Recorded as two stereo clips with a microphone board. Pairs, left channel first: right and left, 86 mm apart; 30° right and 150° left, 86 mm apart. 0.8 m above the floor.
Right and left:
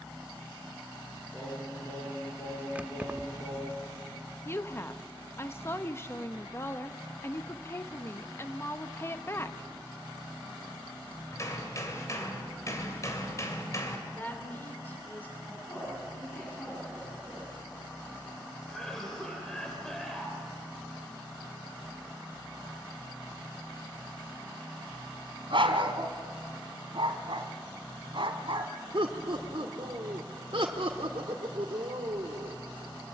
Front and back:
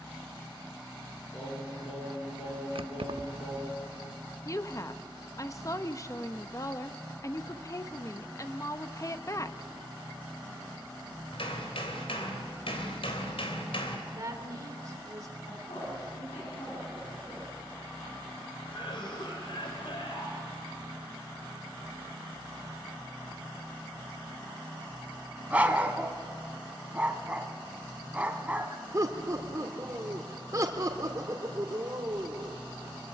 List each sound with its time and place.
1.3 s singing: 30° right, 6.5 m
2.8 s keys jangling: 165° left, 0.6 m
4.5 s a woman speaking: 50° right, 0.8 m
11.3 s hammering: 35° right, 3 m
14.1 s a woman speaking: 160° right, 3 m
15.5 s a woman speaking: 25° right, 7.5 m
18.7 s a cough: 5° right, 3 m
25.5 s a dog barking: 75° left, 1.8 m
28.9 s laughter: 100° left, 1.8 m